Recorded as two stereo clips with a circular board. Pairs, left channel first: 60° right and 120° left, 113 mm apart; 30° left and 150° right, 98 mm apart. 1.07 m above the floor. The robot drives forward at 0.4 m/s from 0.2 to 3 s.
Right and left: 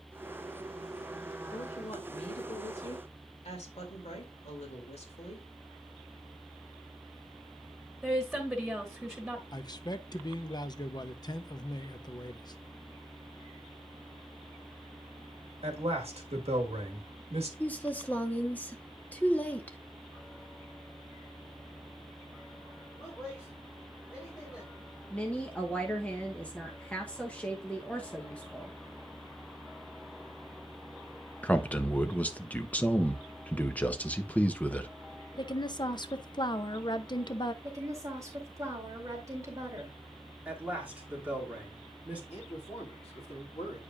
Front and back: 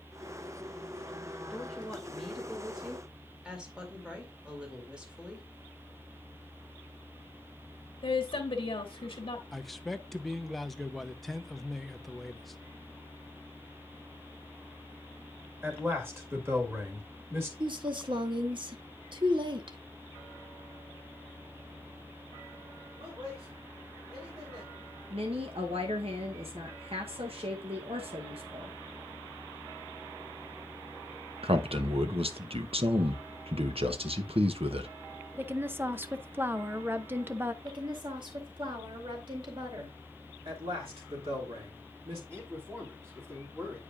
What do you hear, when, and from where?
1.5 s a woman speaking: 55° right, 2.5 m; by 5.5 s 70° right, 2 m
8.0 s a woman speaking: 30° left, 1.2 m
9.5 s a man speaking: 55° right, 0.6 m
15.6 s a man speaking: 145° left, 1.5 m
17.6 s a woman speaking: 130° right, 1.0 m
23.0 s a man speaking: 115° right, 3.5 m
25.1 s a woman speaking: 140° right, 0.9 m
31.4 s a man speaking: 135° right, 0.7 m
35.4 s a woman speaking: 85° right, 0.5 m
37.6 s a woman speaking: straight behind, 2.5 m
40.5 s a man speaking: 165° right, 2.5 m
42.3 s a man speaking: 85° right, 2.5 m